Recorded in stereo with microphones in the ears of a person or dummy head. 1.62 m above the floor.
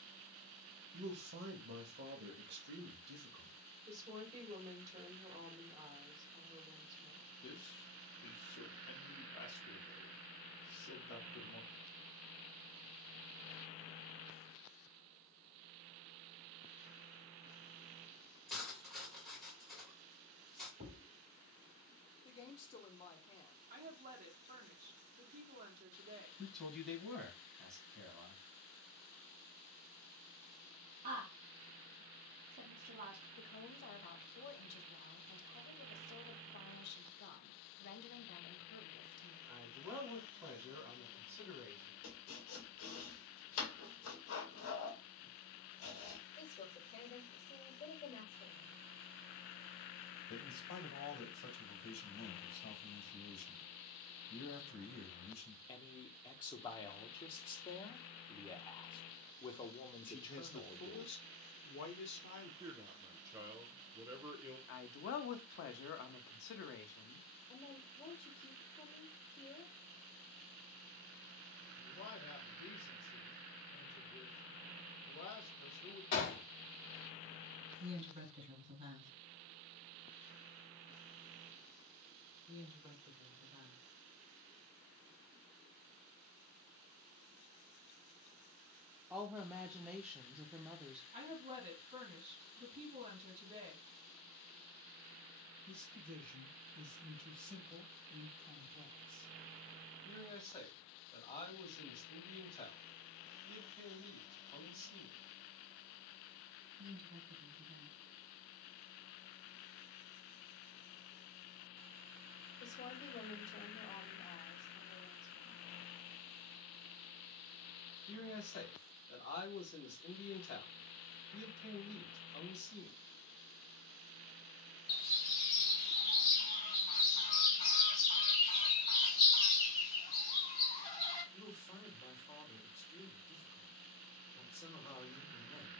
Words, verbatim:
You will find my father extremely difficult. The swarthy woman turned her almond eyes on her once more. "This is Sir Henry Baskerville," said Doctor Monygham. The game's still in my hand. I have let it furnished. The people enter today. Who told you they were? Asked Caroline. Ah, said Mister Lott, the cones are about four inches long and covered with a sort of varnish and gum, rendering them impervious to me. I dwell with pleasure on the consideration. This fills a canvas that seems big enough for me. But in spite of all that such a vocation meant of self-initiation, year after year the mission... Any exobiologists there? Leah asked, with a woman's eternal gaze. Whitest eye. Fear not, my child. Whatever ill... I dwell with pleasure on the consideration. And then won't you keep it for me here? You might have the decency, answered Ruth, to ask us who would... He interrupted her with a laugh. He interrupted her with a laugh. All her imaginations of her mother's. I have let it furnished. The people enter today. This division is neither simple nor complex. Hear I say, that I was in this Indian town. Give fair news unseen. He interrupted her with a laugh. The swarthy woman turned her almond eyes on her once more. Hear I say, that I was in this Indian town. He obtained news unseen. You will find my father extremely difficult, like some of our younger men.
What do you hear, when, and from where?
0.9 s a man speaking: 60° right (ahead or behind), 0.8 m
3.9 s a woman speaking: 25° right (ahead or behind), 1.9 m
7.4 s a man speaking: 65° left (ahead or behind), 1.6 m
18.5 s cutlery clinking: centre (ahead or behind), 2.0 m
20.8 s a thud: 30° right (ahead or behind), 1.6 m
22.2 s a woman speaking: 30° left (ahead or behind), 0.9 m
23.7 s a woman speaking: 50° right (ahead or behind), 1.1 m
26.4 s a man speaking: 5° left (ahead or behind), 2.0 m
31.0 s a woman speaking: 45° right (ahead or behind), 0.9 m
33.4 s a woman speaking: 55° left (ahead or behind), 1.0 m
39.5 s a man speaking: 15° right (ahead or behind), 2.0 m
42.0 s chopping: 75° left (ahead or behind), 1.6 m
46.4 s a woman speaking: 30° left (ahead or behind), 2 m
50.3 s a man speaking: 80° left, 1.7 m
55.7 s a man speaking: 20° left (ahead or behind), 0.8 m
60.0 s a man speaking: 70° left (ahead or behind), 0.9 m
62.6 s a man speaking: 20° right (ahead or behind), 0.6 m
64.7 s a man speaking: 60° left (ahead or behind), 0.7 m
67.5 s a woman speaking: 25° left (ahead or behind), 0.7 m
71.8 s a man speaking: 50° left (ahead or behind), 1.3 m
76.1 s a gunshot: 50° left (ahead or behind), 1.8 m
77.8 s a woman speaking: 35° right (ahead or behind), 2 m
82.5 s a woman speaking: 25° right (ahead or behind), 1.1 m
89.1 s a woman speaking: 10° right (ahead or behind), 0.5 m
91.1 s a woman speaking: 35° right (ahead or behind), 2 m
95.7 s a man speaking: 10° left (ahead or behind), 1.3 m
100.0 s a man speaking: 25° left (ahead or behind), 2 m
106.8 s a woman speaking: 50° right (ahead or behind), 1.5 m
112.6 s a woman speaking: 50° left (ahead or behind), 1.8 m
118.1 s a man speaking: 50° left (ahead or behind), 2 m
124.9 s a bird: 30° left (ahead or behind), 2.5 m
131.3 s a man speaking: 20° left (ahead or behind), 1.7 m